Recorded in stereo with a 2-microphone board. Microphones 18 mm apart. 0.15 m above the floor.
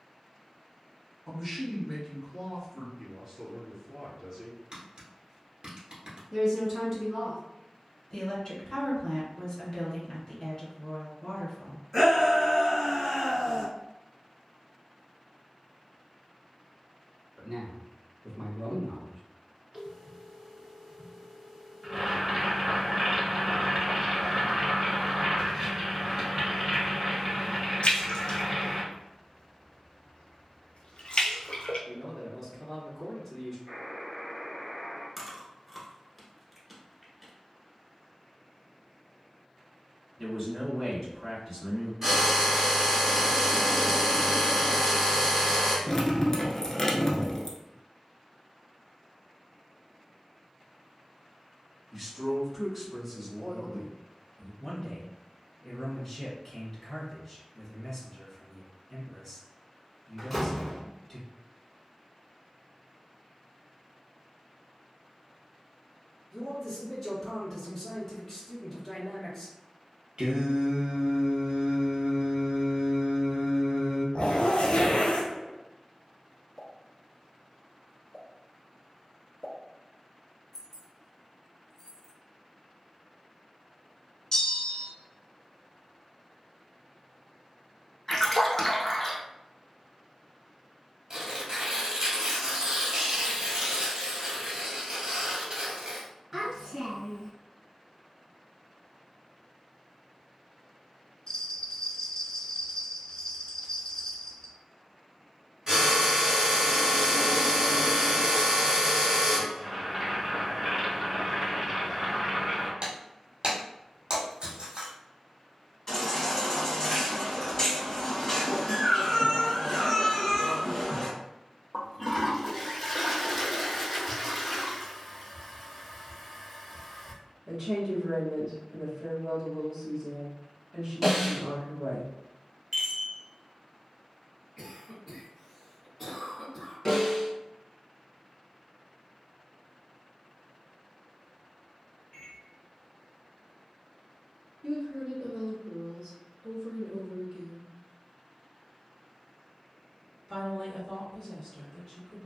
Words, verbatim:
a machine making cloth for... He wants to learn the flock, does he? There is no time to be lost. The electric power plant was a building at the edge of Royal Waterfall. But now, with my growing knowledge, you know that it must come out according to the usual. There was no way to practice the new. He strove to express his loyalty. One day, a Roman ship came to Carthage with a messenger from the Empress Eudocia to You want to submit your problem to some scientific student of dynamics. Do Awesome. A change of raiment and a farewell to little Suzanne, and she went on her way. You have heard it of our girls over and over again. Finally, a thought possessed her that she could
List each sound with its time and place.
1.3 s a man speaking: 20° right (ahead or behind), 1.3 m; by 2.9 s 5° right (ahead or behind), 1.6 m
3.0 s a man speaking: 10° right (ahead or behind), 1.5 m
4.7 s tapping: 45° right (ahead or behind), 1.1 m
6.3 s a woman speaking: 15° right (ahead or behind), 1.0 m
8.1 s a woman speaking: 35° left (ahead or behind), 1.3 m
11.9 s a shout: 10° left (ahead or behind), 1.7 m
17.4 s a man speaking: 15° right (ahead or behind), 1.3 m
19.7 s a phone ringing: 40° right (ahead or behind), 1.5 m
21.8 s boiling: 20° right (ahead or behind), 1.7 m
27.8 s a splash: 75° left (ahead or behind), 0.7 m
31.9 s a man speaking: 10° left (ahead or behind), 1.7 m
33.7 s a buzzer: 25° right (ahead or behind), 1.3 m
35.2 s chewing: 5° right (ahead or behind), 0.9 m
40.2 s a man speaking: 15° right (ahead or behind), 1.9 m
42.0 s a drill: 20° right (ahead or behind), 1.8 m
45.9 s dripping: 25° left (ahead or behind), 0.6 m
51.9 s a man speaking: 15° right (ahead or behind), 1.3 m
54.6 s a man speaking: centre (ahead or behind), 1.7 m
60.2 s a door slam: 5° left (ahead or behind), 1.1 m
66.3 s a man speaking: 10° left (ahead or behind), 1.8 m
70.2 s singing: 55° right (ahead or behind), 0.8 m
74.2 s a zipper: 80° left, 0.6 m
76.6 s a pop: 20° left (ahead or behind), 0.6 m
80.5 s keys jangling: 15° left (ahead or behind), 0.8 m
84.3 s a bell: 40° left (ahead or behind), 0.7 m
88.1 s a splash: 10° left (ahead or behind), 0.7 m
91.1 s tearing paper: 40° right (ahead or behind), 1.2 m
96.3 s a child speaking: 25° right (ahead or behind), 1.8 m
101.3 s a bell: 50° left (ahead or behind), 0.5 m
105.7 s a drill: 25° right (ahead or behind), 2.0 m
109.5 s boiling: 20° right (ahead or behind), 1.3 m
112.8 s breaking glass: 50° right (ahead or behind), 1.2 m
115.9 s a baby crying: 30° left (ahead or behind), 1.4 m
121.7 s a toilet flushing: centre (ahead or behind), 1.0 m
127.5 s a woman speaking: 15° right (ahead or behind), 1.4 m
131.0 s a snare drum: 10° right (ahead or behind), 1.5 m
132.7 s a chime: 10° right (ahead or behind), 0.9 m
134.6 s a cough: 5° right (ahead or behind), 1.8 m
136.8 s a snare drum: 15° left (ahead or behind), 1.5 m
142.1 s a microwave: 35° left (ahead or behind), 1.7 m
144.6 s a woman speaking: 30° right (ahead or behind), 1.3 m
150.3 s a woman speaking: 5° left (ahead or behind), 1.6 m